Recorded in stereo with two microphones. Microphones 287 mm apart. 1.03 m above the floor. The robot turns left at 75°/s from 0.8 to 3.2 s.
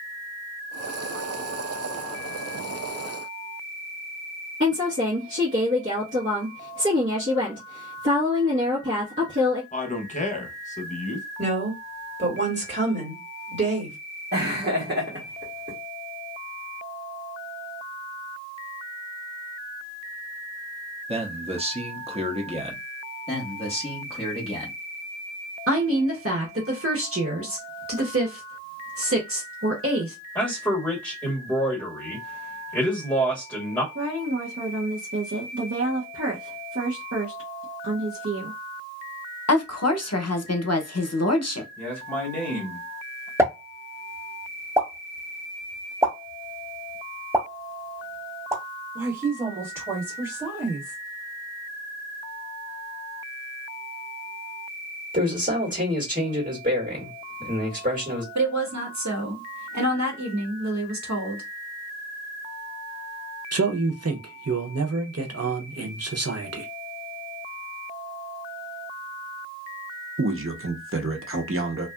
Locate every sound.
4.6 s a woman speaking: 40° right (ahead or behind), 1.0 m
9.7 s a man speaking: 25° left (ahead or behind), 0.8 m
11.4 s a woman speaking: 35° right (ahead or behind), 1.9 m
14.3 s laughter: 35° right (ahead or behind), 1.3 m
21.1 s a man speaking: 20° right (ahead or behind), 0.7 m
23.3 s a man speaking: 20° left (ahead or behind), 1.4 m
25.7 s a woman speaking: 50° right (ahead or behind), 0.8 m
30.4 s a man speaking: 5° left (ahead or behind), 1.6 m
34.0 s a woman speaking: 55° right (ahead or behind), 0.7 m
39.5 s a woman speaking: 60° left (ahead or behind), 0.6 m
41.8 s a man speaking: 5° left (ahead or behind), 1.8 m
43.4 s a pop: 10° right (ahead or behind), 0.8 m
49.0 s a woman speaking: 10° right (ahead or behind), 1.7 m
55.1 s a man speaking: 30° right (ahead or behind), 1.7 m
58.4 s a woman speaking: 70° right (ahead or behind), 1.2 m
63.5 s a man speaking: 55° right (ahead or behind), 0.6 m
70.2 s a man speaking: 50° right (ahead or behind), 0.7 m